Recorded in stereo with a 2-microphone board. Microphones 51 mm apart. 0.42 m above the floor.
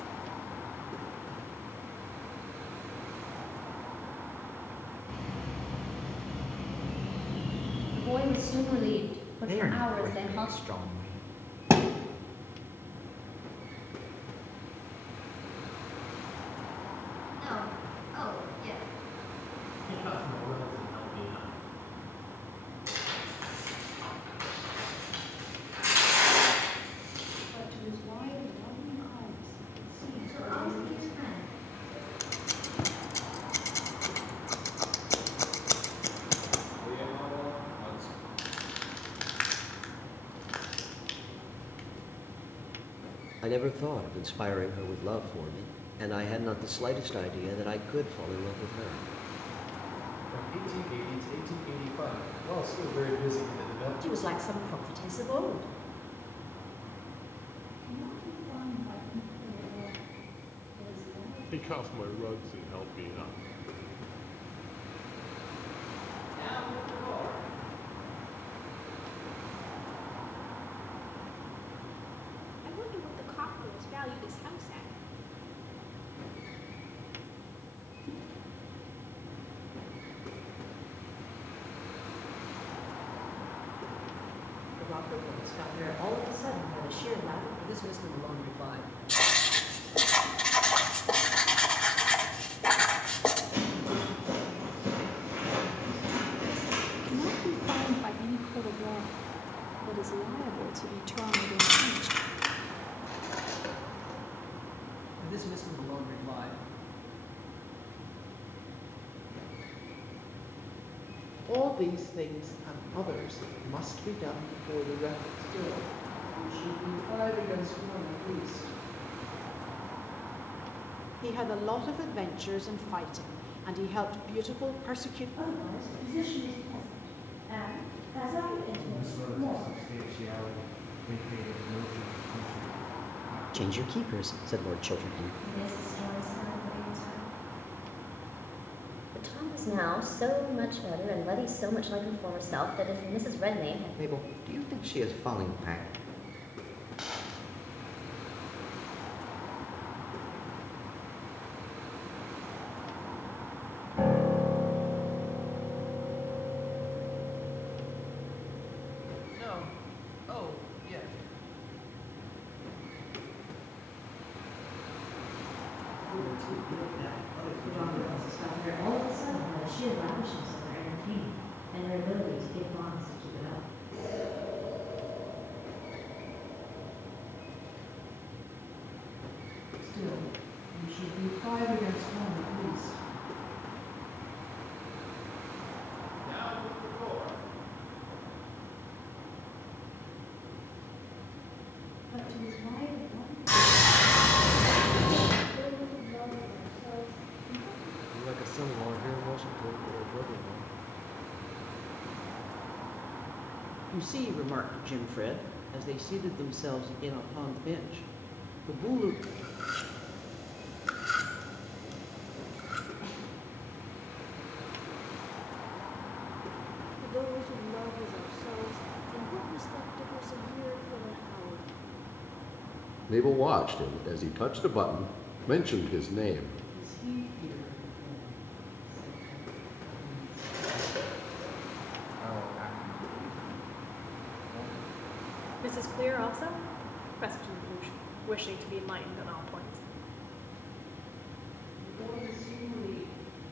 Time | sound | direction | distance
5.1 | a bird | 10° left (ahead or behind) | 3 m
7.9 | a woman speaking | 35° right (ahead or behind) | 2 m
9.5 | a man speaking | 45° right (ahead or behind) | 1.0 m
11.7 | a thud | 65° right (ahead or behind) | 0.9 m
17.4 | a woman speaking | 10° right (ahead or behind) | 4.5 m
19.9 | a man speaking | 40° left (ahead or behind) | 3.5 m
22.9 | tearing paper | 70° right (ahead or behind) | 4.5 m
27.5 | a woman speaking | 35° left (ahead or behind) | 3 m
30.2 | a woman speaking | 75° right (ahead or behind) | 5.5 m
32.2 | scissors | 80° left | 0.6 m
36.8 | a man speaking | 70° left (ahead or behind) | 6.5 m
38.4 | crumpling | 25° left (ahead or behind) | 1.3 m
43.4 | a man speaking | 20° right (ahead or behind) | 0.8 m
50.3 | a man speaking | 35° left (ahead or behind) | 2 m
54.0 | a woman speaking | 10° left (ahead or behind) | 1.7 m
57.8 | a woman speaking | 80° right | 6.5 m
61.5 | a man speaking | 25° left (ahead or behind) | 0.8 m
66.3 | a man speaking | 85° left | 6.5 m
72.7 | a woman speaking | 15° right (ahead or behind) | 1.1 m
78.1 | a whoosh | 20° right (ahead or behind) | 4 m
84.8 | a woman speaking | 35° right (ahead or behind) | 1.6 m
87.6 | a man speaking | 50° right (ahead or behind) | 1.6 m
89.1 | writing | 20° left (ahead or behind) | 0.8 m
93.5 | a rattle | 60° right (ahead or behind) | 8 m
97.0 | a woman speaking | 5° right (ahead or behind) | 0.8 m
101.2 | crushing | 10° left (ahead or behind) | 1.5 m
103.1 | cutlery clinking | 60° left (ahead or behind) | 1.9 m
105.2 | a man speaking | 55° right (ahead or behind) | 2.5 m
111.5 | a woman speaking | 20° left (ahead or behind) | 1.0 m
115.4 | a woman speaking | 80° right | 6.5 m
121.2 | a woman speaking | 5° right (ahead or behind) | 1.0 m
125.4 | a woman speaking | 80° right | 7.5 m
128.8 | a man speaking | 60° right (ahead or behind) | 5 m
133.5 | a man speaking | 5° right (ahead or behind) | 0.8 m
135.4 | a woman speaking | 60° left (ahead or behind) | 7.5 m
139.2 | a woman speaking | 40° right (ahead or behind) | 1.4 m
144.0 | a man speaking | 20° right (ahead or behind) | 0.9 m
147.0 | a gunshot | 10° right (ahead or behind) | 1.9 m
154.0 | a piano | 60° right (ahead or behind) | 1.7 m
159.3 | a woman speaking | 10° left (ahead or behind) | 1.8 m
165.9 | a man speaking | 50° left (ahead or behind) | 5.5 m
167.7 | a woman speaking | 65° right (ahead or behind) | 3.5 m
173.9 | an explosion | 55° left (ahead or behind) | 4.5 m
179.8 | a woman speaking | 40° right (ahead or behind) | 3 m
186.2 | a man speaking | 70° right (ahead or behind) | 4.5 m
192.1 | a woman speaking | 50° left (ahead or behind) | 3.5 m
193.5 | sawing | 75° left (ahead or behind) | 6.5 m
195.4 | a woman speaking | 55° left (ahead or behind) | 2.5 m
198.0 | a man speaking | 20° right (ahead or behind) | 0.8 m
203.9 | a woman speaking | 25° right (ahead or behind) | 1.0 m
209.2 | cutlery clinking | centre (ahead or behind) | 1.3 m
213.0 | a snare drum | 45° left (ahead or behind) | 2.5 m
217.0 | a woman speaking | 5° right (ahead or behind) | 0.9 m
223.1 | a man speaking | 20° left (ahead or behind) | 0.7 m
226.7 | a woman speaking | 30° right (ahead or behind) | 3.5 m
230.4 | cutlery clinking | 75° right (ahead or behind) | 4 m
232.1 | a man speaking | 35° right (ahead or behind) | 2.5 m
235.6 | a woman speaking | 35° right (ahead or behind) | 1.1 m
241.8 | a woman speaking | 55° right (ahead or behind) | 7.5 m